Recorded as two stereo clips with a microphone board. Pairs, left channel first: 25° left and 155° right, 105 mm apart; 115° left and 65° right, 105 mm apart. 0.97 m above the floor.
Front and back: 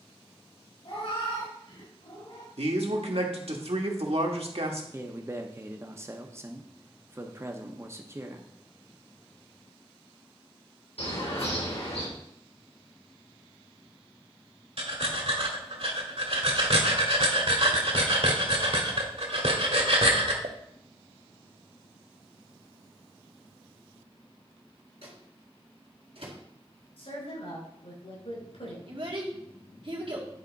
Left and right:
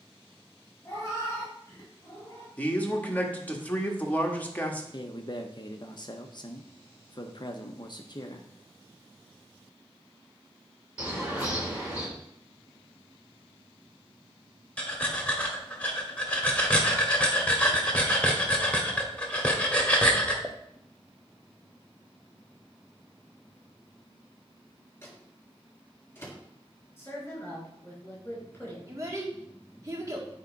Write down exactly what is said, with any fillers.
These were connected to three of the largest gas... Yeah, we barricaded ourselves, and for the present, we're secure. Serve them up with liquid pudding. You ready? Here we go.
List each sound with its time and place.
0.8 s a cat meowing: 50° left, 4 m
2.6 s a man speaking: 175° right, 1.3 m
4.9 s a man speaking: 145° left, 0.7 m
11.0 s a bird: 10° left, 4.5 m
14.8 s breathing: 170° right, 1.5 m
20.4 s a pop: 150° right, 0.6 m
25.0 s a microwave: straight behind, 2.0 m
27.0 s a woman speaking: 45° left, 4.5 m
28.9 s a child speaking: 125° right, 1.9 m